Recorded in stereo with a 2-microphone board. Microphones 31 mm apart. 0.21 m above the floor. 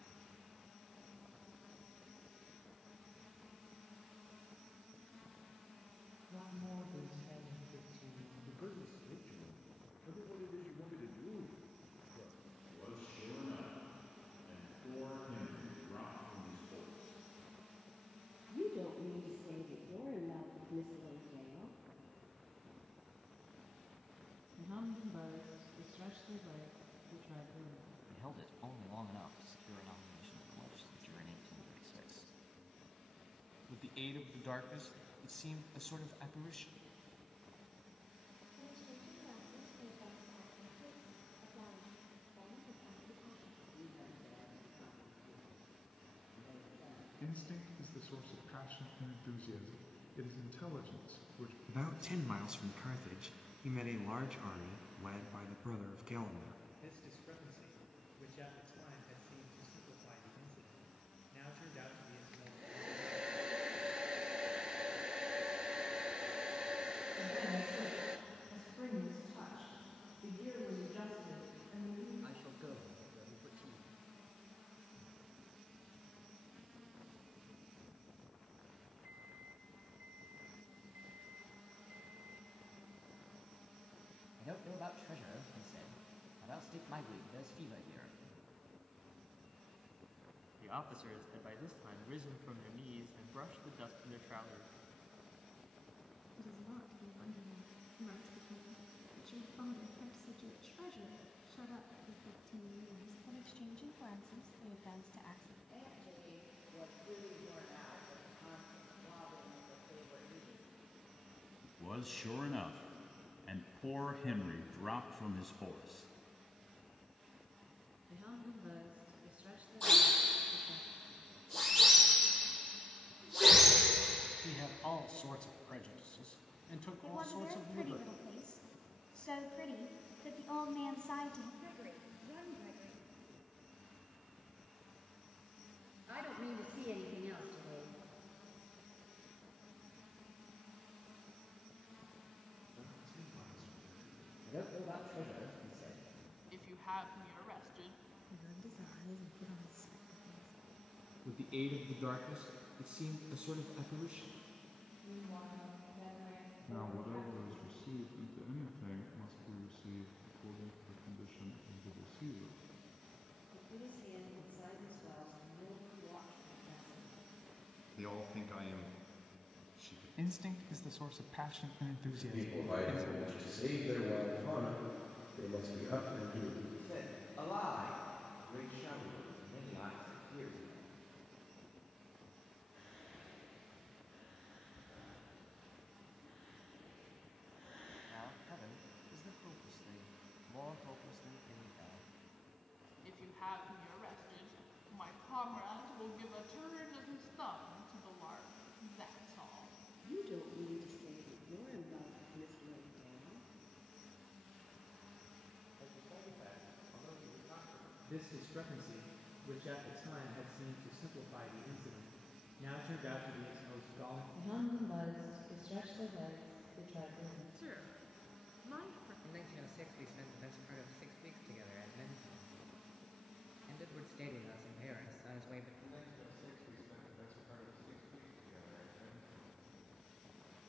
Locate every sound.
6.3 s a woman speaking: 5° right (ahead or behind), 5.5 m; by 8.4 s centre (ahead or behind), 3.5 m
8.5 s a man speaking: 50° left (ahead or behind), 3 m
12.5 s a man speaking: 50° left (ahead or behind), 8 m
18.5 s a woman speaking: 5° left (ahead or behind), 3 m
24.6 s a woman speaking: 35° right (ahead or behind), 1.6 m
28.1 s a man speaking: 5° left (ahead or behind), 1.2 m
33.7 s a man speaking: 15° left (ahead or behind), 1.1 m
38.6 s a woman speaking: 15° left (ahead or behind), 7.5 m
43.7 s a man speaking: 55° left (ahead or behind), 5.5 m
47.2 s a man speaking: 55° left (ahead or behind), 2.5 m
51.7 s a man speaking: 25° right (ahead or behind), 1.8 m
56.8 s a man speaking: 35° left (ahead or behind), 4 m
62.3 s a hair dryer: 30° right (ahead or behind), 1.2 m
67.2 s a woman speaking: 25° left (ahead or behind), 8.5 m
72.2 s a man speaking: 45° right (ahead or behind), 2.5 m
79.0 s a microwave: 60° right (ahead or behind), 3 m
84.4 s a man speaking: 25° right (ahead or behind), 1.1 m
90.6 s a man speaking: 40° right (ahead or behind), 1.2 m
96.4 s a woman speaking: 15° left (ahead or behind), 1.8 m
103.3 s a woman speaking: 35° left (ahead or behind), 1.2 m
105.7 s a woman speaking: 30° left (ahead or behind), 8.5 m
111.6 s a man speaking: 5° left (ahead or behind), 1.1 m
118.1 s a woman speaking: 50° right (ahead or behind), 2.5 m
119.8 s a siren: 30° left (ahead or behind), 8 m; by 123.8 s centre (ahead or behind), 8 m
124.4 s a man speaking: 35° left (ahead or behind), 1.4 m
127.0 s a woman speaking: 30° left (ahead or behind), 1.9 m
131.6 s a woman speaking: 70° right (ahead or behind), 3.5 m
136.1 s a woman speaking: 55° right (ahead or behind), 4.5 m
142.7 s a man speaking: 20° left (ahead or behind), 9.5 m
144.5 s a man speaking: 10° left (ahead or behind), 3.5 m
146.5 s a woman speaking: 15° right (ahead or behind), 1.4 m
148.3 s a woman speaking: 15° left (ahead or behind), 2 m
151.2 s a man speaking: 30° right (ahead or behind), 1.6 m
155.0 s a woman speaking: 70° left (ahead or behind), 9.5 m
156.7 s a man speaking: 25° left (ahead or behind), 1.7 m
163.5 s a woman speaking: 55° left (ahead or behind), 5.5 m
168.0 s a man speaking: 5° right (ahead or behind), 2.5 m
170.2 s a man speaking: 25° right (ahead or behind), 1.1 m
172.1 s a man speaking: 15° left (ahead or behind), 8.5 m
176.6 s a man speaking: 75° left (ahead or behind), 7.5 m
182.7 s whispering: 55° left (ahead or behind), 9.5 m
188.1 s a man speaking: 10° left (ahead or behind), 1.3 m
193.1 s a woman speaking: 25° left (ahead or behind), 2.0 m
200.0 s a woman speaking: centre (ahead or behind), 3.5 m
205.8 s a man speaking: 35° left (ahead or behind), 8.5 m
208.1 s a man speaking: 40° right (ahead or behind), 3 m
214.3 s a woman speaking: 25° right (ahead or behind), 4 m
217.6 s a woman speaking: 25° right (ahead or behind), 2.5 m
219.2 s a man speaking: 15° right (ahead or behind), 3.5 m
225.8 s a man speaking: 60° left (ahead or behind), 7.5 m